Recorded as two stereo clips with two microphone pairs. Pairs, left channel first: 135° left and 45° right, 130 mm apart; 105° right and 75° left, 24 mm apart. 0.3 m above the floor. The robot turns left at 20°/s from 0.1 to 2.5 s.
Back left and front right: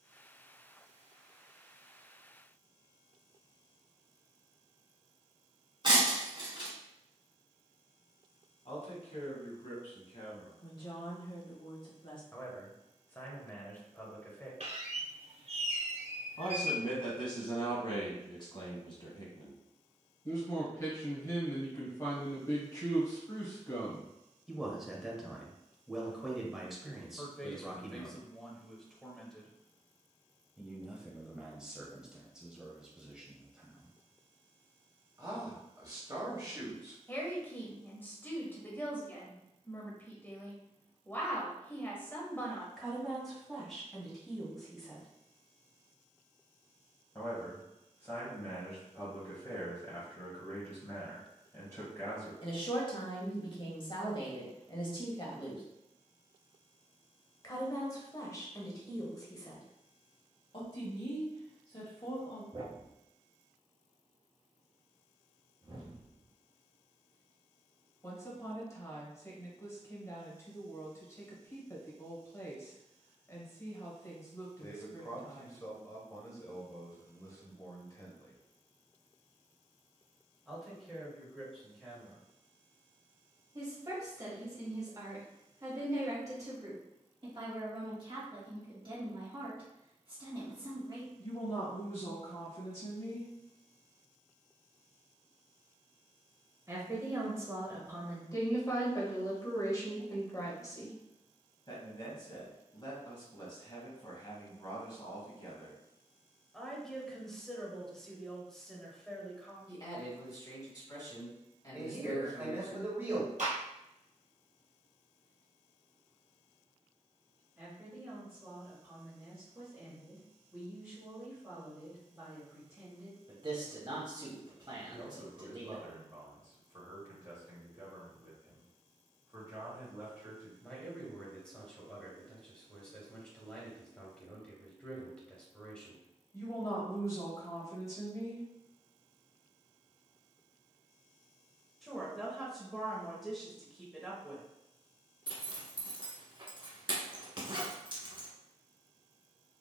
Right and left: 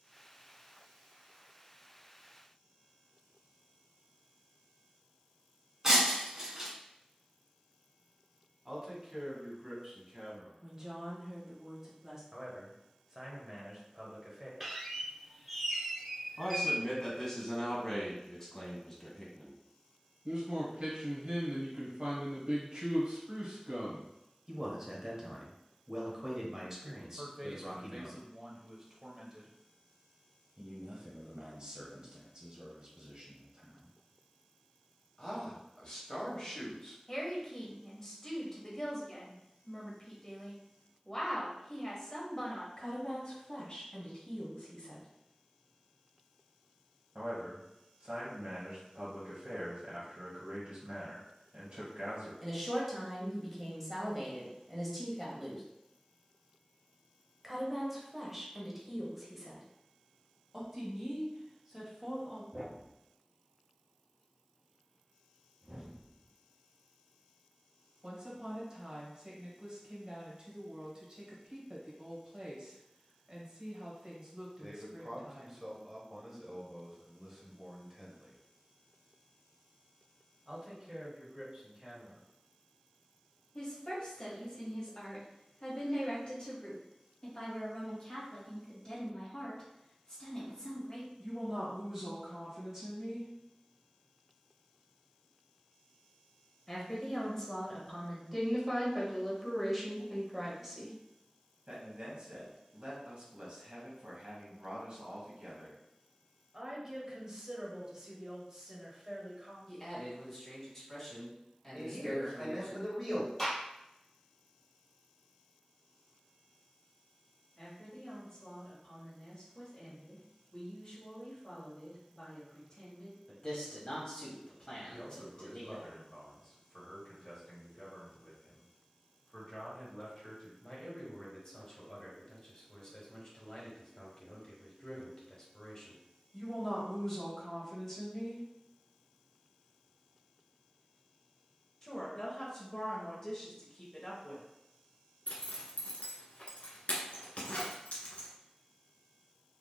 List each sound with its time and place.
5.8 s breaking glass: 5° left, 1.4 m
8.7 s a man speaking: 135° left, 1.7 m
10.6 s a woman speaking: 130° left, 1.2 m
12.3 s a man speaking: 90° left, 1.0 m
14.6 s a squeak: 15° right, 1.0 m
16.4 s a man speaking: 175° right, 1.7 m
20.2 s a man speaking: 85° left, 1.1 m
24.5 s a man speaking: 35° left, 1.0 m
27.2 s a man speaking: 50° left, 0.8 m
30.6 s a man speaking: 35° left, 1.2 m
35.2 s a man speaking: 85° right, 1.5 m
37.1 s a woman speaking: 160° right, 1.0 m
42.8 s a woman speaking: 135° right, 1.5 m
47.1 s a man speaking: 75° left, 1.5 m
52.4 s a woman speaking: 155° left, 1.3 m
57.4 s a woman speaking: 145° left, 0.9 m
60.5 s a woman speaking: 135° left, 1.7 m
62.5 s a thud: 5° left, 1.5 m
68.0 s a woman speaking: 85° left, 1.3 m
74.6 s a man speaking: 130° left, 0.9 m
80.5 s a man speaking: 45° left, 1.5 m
83.5 s a woman speaking: 90° right, 1.3 m
87.2 s a woman speaking: 55° right, 1.6 m
91.2 s a woman speaking: 140° left, 1.4 m
96.7 s a woman speaking: 65° right, 1.1 m
98.3 s a woman speaking: 150° left, 1.1 m
101.7 s a man speaking: 90° left, 1.6 m
106.5 s a woman speaking: 45° left, 1.0 m
109.7 s a man speaking: 175° right, 2.0 m
111.7 s a man speaking: 55° right, 1.6 m
113.4 s a gunshot: 30° right, 1.9 m
117.6 s a woman speaking: 85° right, 1.6 m
123.3 s a man speaking: 80° right, 1.3 m
124.9 s a man speaking: 55° right, 1.6 m
130.6 s a man speaking: 145° right, 1.4 m
136.3 s a woman speaking: 175° right, 1.8 m
141.8 s a woman speaking: 125° right, 0.9 m
145.3 s a zipper: 95° right, 1.3 m